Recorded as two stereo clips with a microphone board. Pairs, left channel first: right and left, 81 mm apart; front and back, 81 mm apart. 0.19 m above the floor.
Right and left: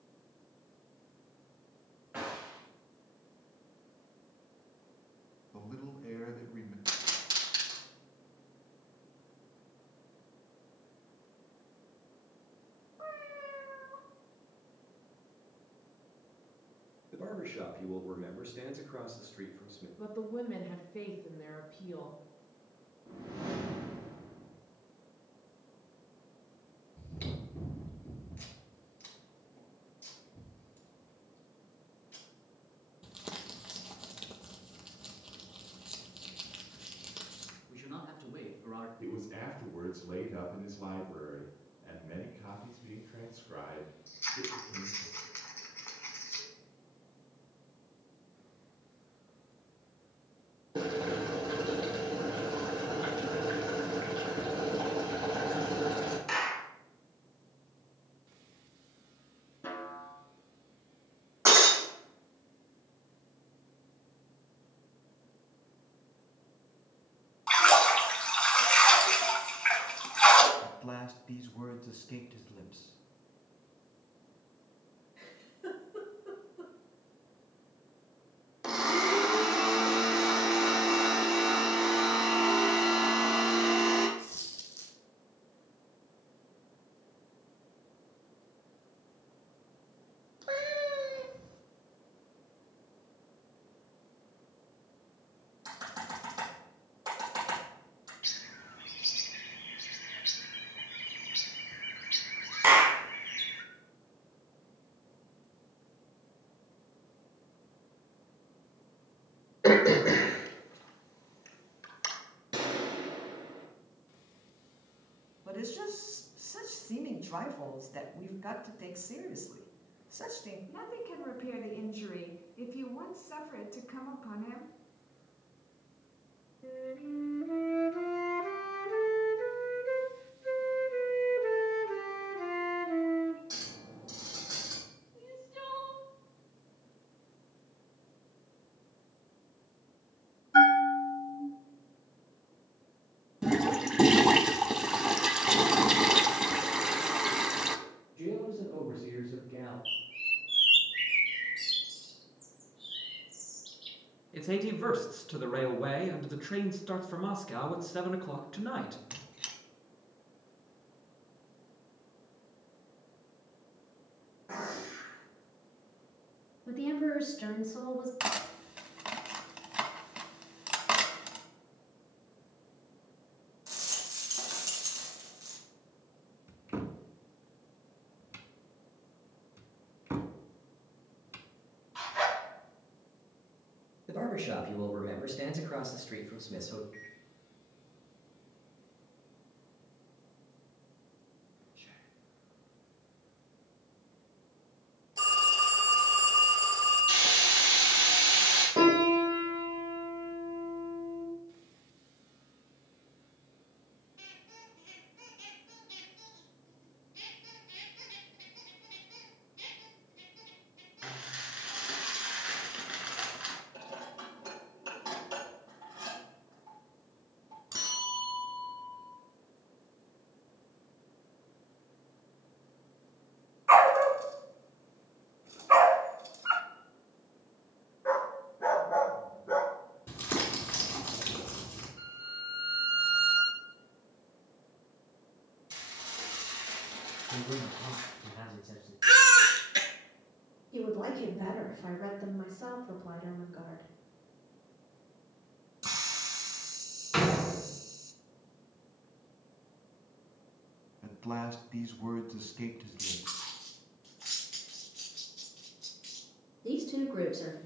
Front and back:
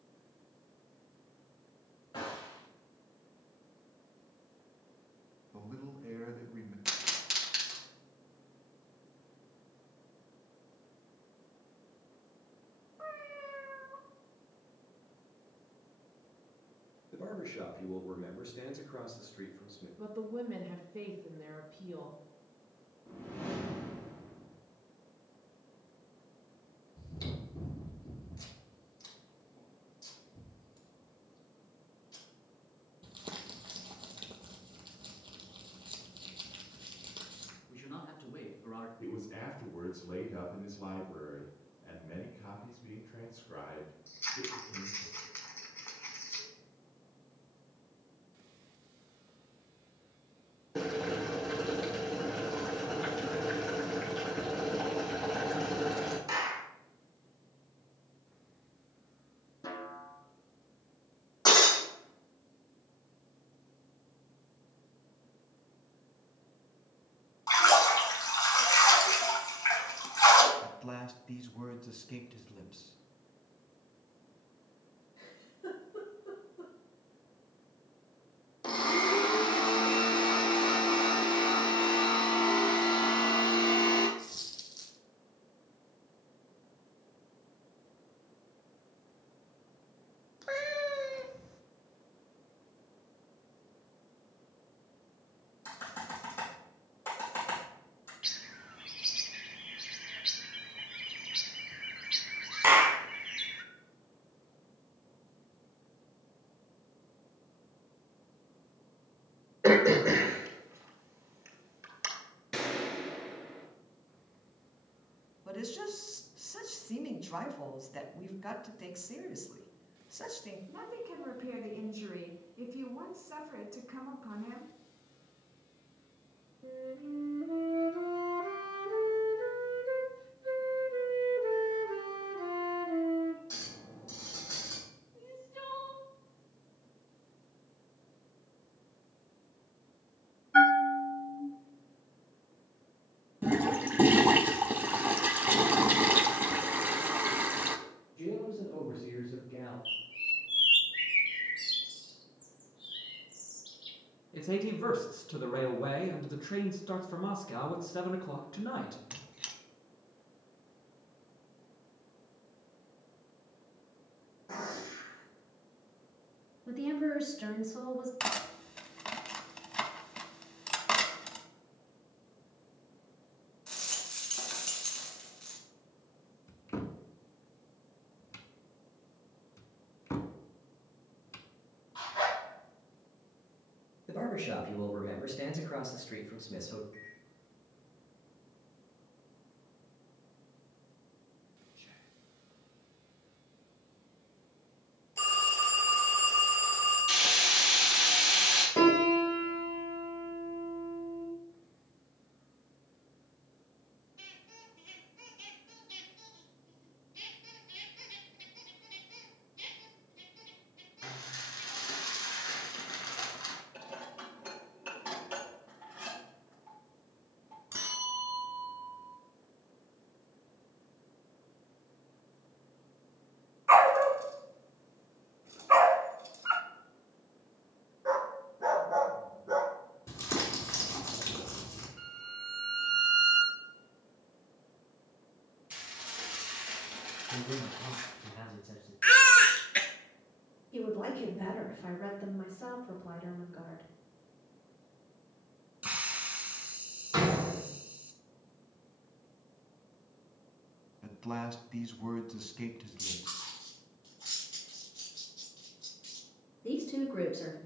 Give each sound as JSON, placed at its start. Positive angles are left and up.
{"t": 2.1, "sound": "a gunshot", "azimuth_deg": 25, "distance_m": 2.5}
{"t": 5.5, "sound": "a man speaking", "azimuth_deg": -160, "distance_m": 1.9}
{"t": 6.8, "sound": "a pop", "azimuth_deg": 95, "distance_m": 3.5}
{"t": 13.0, "sound": "a cat meowing", "azimuth_deg": 110, "distance_m": 3.5}
{"t": 17.1, "sound": "a man speaking", "azimuth_deg": 30, "distance_m": 2.5}
{"t": 20.0, "sound": "a woman speaking", "azimuth_deg": -155, "distance_m": 1.7}
{"t": 23.1, "sound": "a whoosh", "azimuth_deg": 60, "distance_m": 4.0}
{"t": 27.0, "sound": "chewing", "azimuth_deg": -25, "distance_m": 2.5}
{"t": 33.0, "sound": "crumpling", "azimuth_deg": 170, "distance_m": 1.2}
{"t": 37.7, "sound": "a man speaking", "azimuth_deg": 50, "distance_m": 2.0}
{"t": 39.0, "sound": "a man speaking", "azimuth_deg": 40, "distance_m": 3.5}
{"t": 44.1, "sound": "scissors", "azimuth_deg": -45, "distance_m": 1.1}
{"t": 50.8, "sound": "boiling", "azimuth_deg": 90, "distance_m": 3.5}
{"t": 56.3, "sound": "a clap", "azimuth_deg": -175, "distance_m": 1.5}
{"t": 59.6, "sound": "a snare drum", "azimuth_deg": -30, "distance_m": 1.0}
{"t": 61.5, "sound": "breaking glass", "azimuth_deg": 35, "distance_m": 2.5}
{"t": 67.5, "sound": "a splash", "azimuth_deg": -15, "distance_m": 0.8}
{"t": 70.6, "sound": "a man speaking", "azimuth_deg": -65, "distance_m": 1.1}
{"t": 75.2, "sound": "a giggle", "azimuth_deg": 10, "distance_m": 3.0}
{"t": 78.6, "sound": "a blender", "azimuth_deg": 10, "distance_m": 1.5}
{"t": 84.2, "sound": "a dropped coin", "azimuth_deg": -30, "distance_m": 1.1}
{"t": 90.4, "sound": "a cat meowing", "azimuth_deg": 95, "distance_m": 1.1}
{"t": 95.7, "sound": "typing on a keyboard", "azimuth_deg": 55, "distance_m": 4.5}
{"t": 98.2, "sound": "a bird", "azimuth_deg": -115, "distance_m": 0.7}
{"t": 102.6, "sound": "a clap", "azimuth_deg": 135, "distance_m": 1.1}
{"t": 109.6, "sound": "throat clearing", "azimuth_deg": -130, "distance_m": 2.0}
{"t": 112.5, "sound": "a gunshot", "azimuth_deg": 85, "distance_m": 1.7}
{"t": 115.5, "sound": "a woman speaking", "azimuth_deg": 100, "distance_m": 1.2}
{"t": 120.7, "sound": "a woman speaking", "azimuth_deg": -140, "distance_m": 1.6}
{"t": 126.6, "sound": "a flute", "azimuth_deg": 175, "distance_m": 1.0}
{"t": 133.5, "sound": "a clink", "azimuth_deg": 50, "distance_m": 4.5}
{"t": 135.1, "sound": "crying", "azimuth_deg": 30, "distance_m": 1.9}
{"t": 140.5, "sound": "a bell", "azimuth_deg": -70, "distance_m": 1.7}
{"t": 143.4, "sound": "a toilet flushing", "azimuth_deg": 160, "distance_m": 0.6}
{"t": 148.2, "sound": "a man speaking", "azimuth_deg": 35, "distance_m": 4.0}
{"t": 149.8, "sound": "a bird", "azimuth_deg": -5, "distance_m": 1.9}
{"t": 154.3, "sound": "a man speaking", "azimuth_deg": -5, "distance_m": 2.0}
{"t": 159.1, "sound": "a squeak", "azimuth_deg": 135, "distance_m": 0.8}
{"t": 164.5, "sound": "a gunshot", "azimuth_deg": 25, "distance_m": 4.5}
{"t": 166.7, "sound": "a woman speaking", "azimuth_deg": -115, "distance_m": 1.6}
{"t": 168.2, "sound": "cutlery clinking", "azimuth_deg": 55, "distance_m": 0.7}
{"t": 173.7, "sound": "a rattle", "azimuth_deg": 80, "distance_m": 1.8}
{"t": 176.5, "sound": "a cupboard door", "azimuth_deg": 40, "distance_m": 0.6}
{"t": 181.9, "sound": "a zipper", "azimuth_deg": 0, "distance_m": 4.5}
{"t": 184.1, "sound": "a man speaking", "azimuth_deg": 45, "distance_m": 2.5}
{"t": 186.9, "sound": "a microwave", "azimuth_deg": -10, "distance_m": 3.5}
{"t": 191.8, "sound": "whispering", "azimuth_deg": 145, "distance_m": 1.4}
{"t": 195.2, "sound": "a phone ringing", "azimuth_deg": 55, "distance_m": 2.0}
{"t": 197.1, "sound": "frying", "azimuth_deg": 100, "distance_m": 3.0}
{"t": 198.8, "sound": "a piano", "azimuth_deg": 50, "distance_m": 4.5}
{"t": 204.2, "sound": "a squeak", "azimuth_deg": 135, "distance_m": 3.0}
{"t": 211.0, "sound": "dishes clattering", "azimuth_deg": 20, "distance_m": 1.5}
{"t": 213.7, "sound": "dishes clattering", "azimuth_deg": 110, "distance_m": 3.5}
{"t": 217.7, "sound": "a bell", "azimuth_deg": 125, "distance_m": 0.6}
{"t": 223.7, "sound": "a dog barking", "azimuth_deg": 135, "distance_m": 0.5}
{"t": 228.1, "sound": "a dog barking", "azimuth_deg": -150, "distance_m": 1.1}
{"t": 230.1, "sound": "crumpling", "azimuth_deg": -35, "distance_m": 2.5}
{"t": 232.0, "sound": "a violin", "azimuth_deg": 90, "distance_m": 3.5}
{"t": 235.7, "sound": "dishes clattering", "azimuth_deg": 110, "distance_m": 3.0}
{"t": 237.3, "sound": "a man speaking", "azimuth_deg": 55, "distance_m": 3.5}
{"t": 239.0, "sound": "a baby crying", "azimuth_deg": 70, "distance_m": 1.0}
{"t": 240.7, "sound": "a woman speaking", "azimuth_deg": 60, "distance_m": 4.5}
{"t": 245.8, "sound": "a hiss", "azimuth_deg": 115, "distance_m": 0.6}
{"t": 247.1, "sound": "a door slam", "azimuth_deg": 180, "distance_m": 1.1}
{"t": 251.0, "sound": "a man speaking", "azimuth_deg": 105, "distance_m": 1.1}
{"t": 253.0, "sound": "chewing", "azimuth_deg": 0, "distance_m": 4.0}
{"t": 256.6, "sound": "a woman speaking", "azimuth_deg": 60, "distance_m": 4.0}